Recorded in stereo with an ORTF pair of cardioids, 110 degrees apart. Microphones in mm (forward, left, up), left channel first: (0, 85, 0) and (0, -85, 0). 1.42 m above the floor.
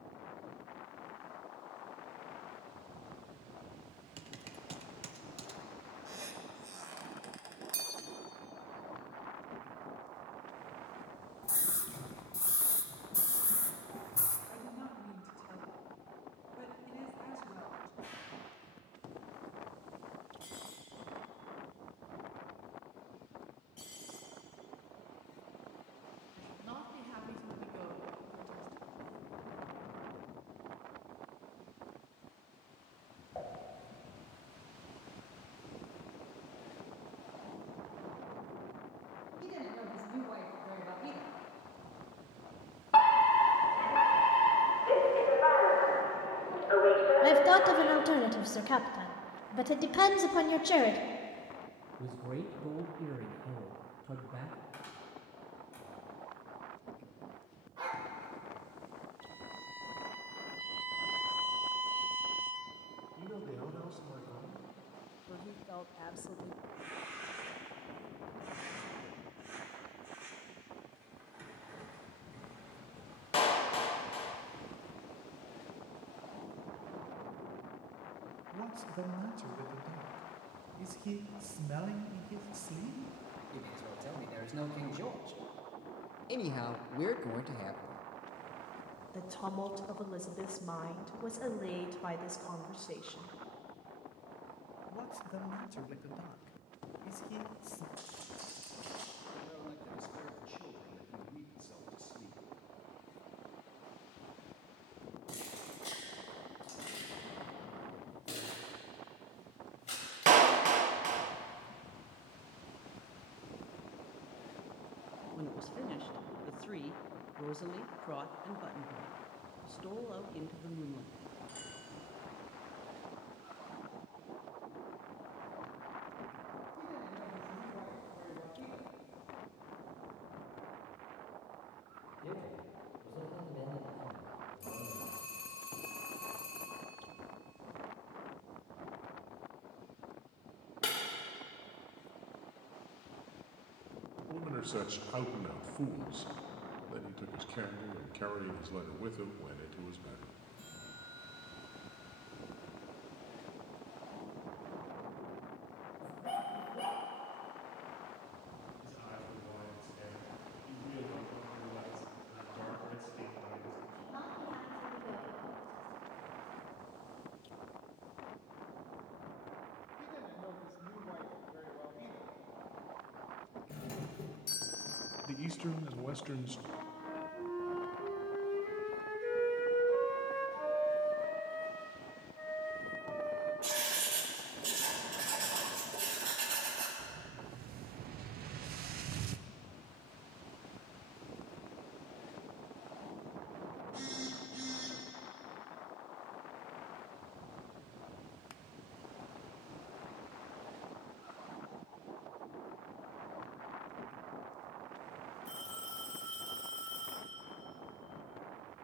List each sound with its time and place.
4.2 s typing on a keyboard: 35° right, 0.9 m
6.0 s a squeak: 20° right, 1.1 m
7.7 s a bell: 55° right, 2.5 m
11.4 s a scream: 15° left, 1.8 m
14.5 s a woman speaking: 15° left, 3 m
18.0 s a gunshot: 10° left, 6 m
20.4 s cutlery clinking: 50° left, 6 m
26.4 s a woman speaking: 70° right, 2 m
33.4 s dishes clattering: 20° left, 5 m
39.4 s a woman speaking: 30° right, 3 m
42.9 s a fire alarm: 30° left, 2.5 m
47.2 s a woman speaking: 20° left, 1.0 m
52.0 s a man speaking: 20° right, 1.1 m
54.7 s a cupboard door: 15° left, 3.5 m
57.8 s a dog barking: 30° right, 2.5 m
59.2 s a violin: 10° right, 1.0 m
63.1 s a man speaking: 5° right, 4.5 m
65.3 s a woman speaking: 25° left, 0.5 m
66.6 s tearing paper: 15° right, 4 m
73.3 s a clap: 35° left, 1.3 m
78.5 s a man speaking: 60° right, 1.6 m
83.5 s a man speaking: 20° right, 2 m
86.3 s a man speaking: 25° left, 0.7 m
89.1 s a woman speaking: 5° left, 1.5 m
94.9 s a man speaking: 70° left, 0.8 m
98.0 s footsteps: 15° right, 4.5 m
99.3 s a man speaking: 10° left, 2.5 m
105.3 s keys jangling: 40° left, 6 m
110.3 s a clap: 45° right, 0.9 m
115.3 s a woman speaking: 5° left, 1.0 m
121.5 s a clink: 10° left, 3 m
126.8 s a woman speaking: 20° left, 3.5 m
132.2 s a man speaking: 70° left, 5.5 m
134.6 s a phone ringing: 65° left, 5 m
140.8 s breaking glass: 55° left, 3.5 m
144.3 s a man speaking: 30° right, 1.4 m
150.6 s a bell: 30° right, 5 m
156.0 s a dog barking: 45° left, 3 m
158.8 s a man speaking: 65° left, 3 m
163.9 s a woman speaking: 15° left, 6.5 m
170.0 s a woman speaking: 15° left, 2.5 m
173.7 s a doorbell: 55° left, 2 m
175.3 s a man speaking: 5° left, 1.2 m
176.7 s a flute: 5° left, 4.5 m
183.6 s writing: 50° right, 3.5 m
187.0 s an explosion: 60° right, 0.5 m
193.9 s a phone buzzing: 15° right, 5.5 m
198.5 s crushing: 55° left, 0.5 m
205.4 s a phone ringing: 40° left, 5 m